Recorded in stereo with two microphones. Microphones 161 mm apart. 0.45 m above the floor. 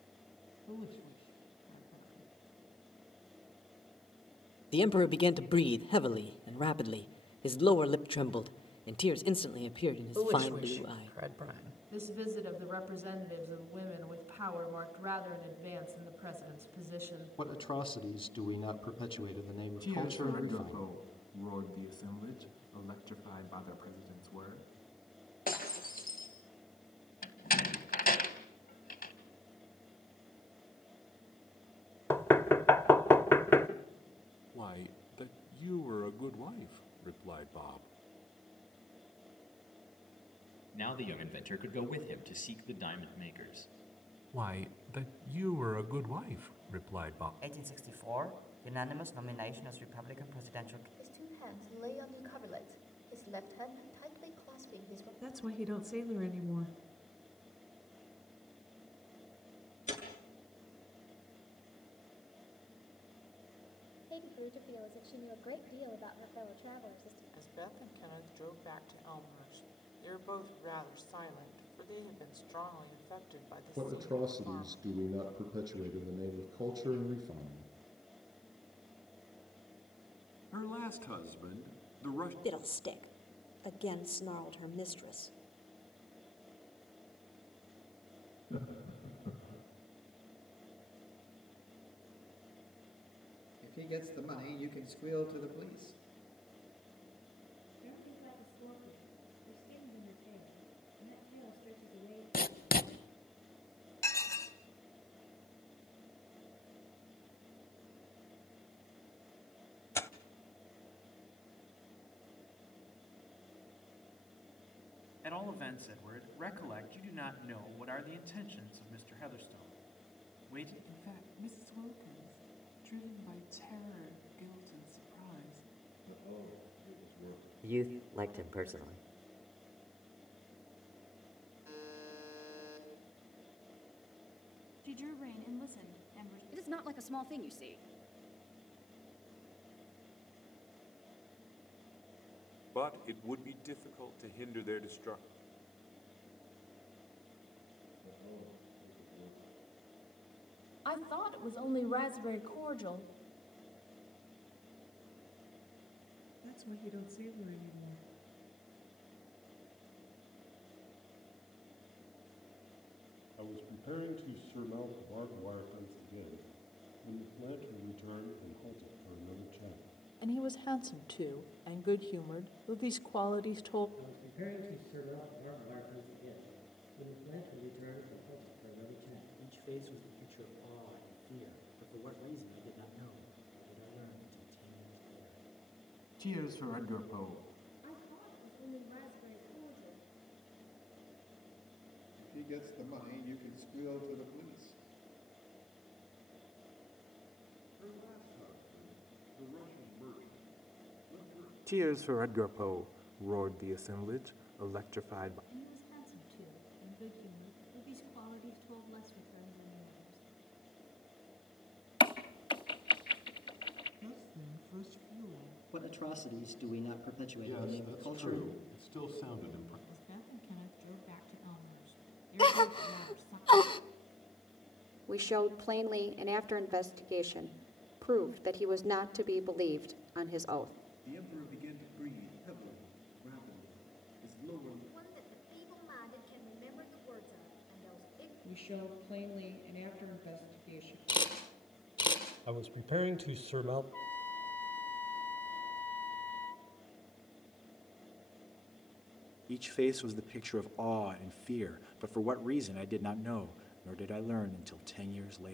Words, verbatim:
The Emperor began to breathe heavily and rapidly. His lower lip trembled, and tears instantly appeared in his Foolish fine wish. blue eye. Cried Brian. This visit of the representatives of women with power marked rather an advance in the president's position. What atrocities do we not perpetuate in the name of Cheers culture and refinement? Roared the assemblage, electrified by the president's word. Why, that you were a good wife, replied Bob. Now the young inventor could go with him to seek the diamond makers. Why, that you were a good wife, replied Bob. eighteen sixty-four, unanimous nomination as Republican presidential. His two hands lay on the coverlet, his left hand tightly clasping his... That's why he don't sailor anymore. Katie grew to feel as if she knew a great deal about her fellow travelers. As Beth and Kenneth drove back to Elmhurst, they were both rather silent, for they had been strongly affected by the... What atrocities do we not perpetuate in the name of culture and refinement? Her last husband, the Russian... Fiddlestick, again snarled her mistress. If he gets the money, you can squeal to the police. Don't think about the scorpion. There's stings in her tail, and that tail stretches away. At all events, Edward, recollect you do not know what are the intentions of Mister Heatherstone. Wait. In fact, Missus Wilkins, driven by terror, guilt, and surprise. Oh, it was work. The youth liked him personally. She drew rein and listened. Amber. It is not like a small thing, you see. But it would be difficult to hinder their destruction. I thought it was only raspberry cordial. That's why you don't sailor anymore. I was preparing to surmount the barbed wire fence again when the lantern returned and halted for another chat. And he was handsome too, and good-humored, though these qualities told... I was preparing to surmount the barbed wire fence again when the lantern returned and halted for another chat. Each face was the picture of awe and fear, but for what reason I did not know. I did not learn until ten years later. Cheers for Edgar Poe. I thought it was only raspberry cordial. If he gets the money, you can squeal to the police. Her last husband, the Russian merchant. Cheers for Edgar Poe, roared the assemblage, electrified by... And he was handsome too, and good-humored, but these qualities told less with her than the others. Just then, first fuel. What atrocities do we not perpetuate yes, in the name of culture? True. It still sounded impressive. As Beth and Kenneth drove back to Elmhurst, we showed plainly, and after investigation, proved that he was not to be believed on his oath. The Emperor began to breathe heavily, rapidly. His lower... One that the feeble-minded can remember the words of, and those... We showed plainly, and after investigation... I was preparing to surmount... Each face was the picture of awe and fear, but for what reason I did not know, nor did I learn until ten years later.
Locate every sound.
0.7 s a woman speaking: 40° left (ahead or behind), 3.5 m
4.7 s a man speaking: 35° left (ahead or behind), 0.9 m
10.2 s a woman speaking: 20° right (ahead or behind), 2 m
11.9 s a woman speaking: 15° right (ahead or behind), 4.5 m
17.4 s a man speaking: 35° left (ahead or behind), 3 m
19.8 s a man speaking: 30° left (ahead or behind), 4.5 m
25.5 s breaking glass: 70° left (ahead or behind), 5.5 m
27.2 s a door slam: 75° left (ahead or behind), 2 m
32.1 s knocking: 15° left (ahead or behind), 1.0 m
34.5 s a man speaking: 30° left (ahead or behind), 0.9 m
40.7 s a man speaking: 60° left (ahead or behind), 3 m
44.3 s a man speaking: 15° right (ahead or behind), 1.3 m
47.4 s a man speaking: 15° right (ahead or behind), 2.5 m
51.0 s a woman speaking: 20° left (ahead or behind), 2.5 m
55.2 s a woman speaking: centre (ahead or behind), 1.9 m
59.9 s tearing paper: 50° left (ahead or behind), 7 m
64.1 s a woman speaking: 30° left (ahead or behind), 1.7 m
67.3 s a woman speaking: 25° left (ahead or behind), 2.0 m
73.8 s a man speaking: 25° right (ahead or behind), 8 m
80.5 s a man speaking: 15° left (ahead or behind), 4 m
82.4 s a woman speaking: 35° left (ahead or behind), 1.5 m
88.5 s laughter: 40° left (ahead or behind), 4.5 m
93.6 s a man speaking: 30° left (ahead or behind), 7.5 m
97.8 s a woman speaking: 80° left, 7.5 m
102.3 s writing: 75° left (ahead or behind), 0.9 m
104.0 s dishes clattering: 20° left (ahead or behind), 2.5 m
110.0 s tearing paper: 15° left (ahead or behind), 1.1 m
115.2 s a man speaking: 10° left (ahead or behind), 4 m
120.8 s a woman speaking: 15° left (ahead or behind), 4 m
126.1 s a man speaking: 80° left, 7.5 m
127.6 s a man speaking: 15° right (ahead or behind), 1.1 m
131.7 s a buzzer: 15° right (ahead or behind), 6.5 m
134.8 s a woman speaking: 10° left (ahead or behind), 3.5 m
136.5 s a woman speaking: centre (ahead or behind), 1.2 m
142.8 s a man speaking: 20° left (ahead or behind), 1.2 m
148.0 s a man speaking: 35° left (ahead or behind), 9.5 m
150.8 s a woman speaking: 35° left (ahead or behind), 2.5 m
156.4 s a woman speaking: 80° left, 5.5 m
163.4 s a man speaking: 45° left (ahead or behind), 2.5 m
170.2 s a woman speaking: 30° left (ahead or behind), 1.2 m
174.0 s a man speaking: 80° left, 7.5 m
179.4 s a man speaking: 40° left (ahead or behind), 6.5 m
186.2 s a man speaking: 30° left (ahead or behind), 4 m
187.8 s a woman speaking: 55° left (ahead or behind), 8 m
192.2 s a man speaking: 60° left (ahead or behind), 7 m
197.8 s a man speaking: 10° left (ahead or behind), 6.5 m
201.7 s a man speaking: 20° right (ahead or behind), 0.8 m
205.5 s a woman speaking: 40° left (ahead or behind), 5 m
212.0 s a crack: 35° left (ahead or behind), 1.5 m
214.0 s a woman speaking: 25° right (ahead or behind), 4 m
215.7 s a man speaking: 50° left (ahead or behind), 4 m
217.4 s a man speaking: 35° left (ahead or behind), 4 m
219.9 s a woman speaking: 50° left (ahead or behind), 4 m
222.4 s a gasp: 35° left (ahead or behind), 0.7 m
225.1 s a woman speaking: 20° right (ahead or behind), 1.1 m
231.1 s a man speaking: 20° left (ahead or behind), 7.5 m
234.9 s a woman speaking: 30° left (ahead or behind), 5 m
238.4 s a woman speaking: 40° left (ahead or behind), 8.5 m
241.1 s a camera shutter: 30° left (ahead or behind), 4 m
242.5 s a man speaking: 40° right (ahead or behind), 1.3 m
243.9 s a trumpet: 15° left (ahead or behind), 1.8 m
249.5 s a man speaking: centre (ahead or behind), 0.9 m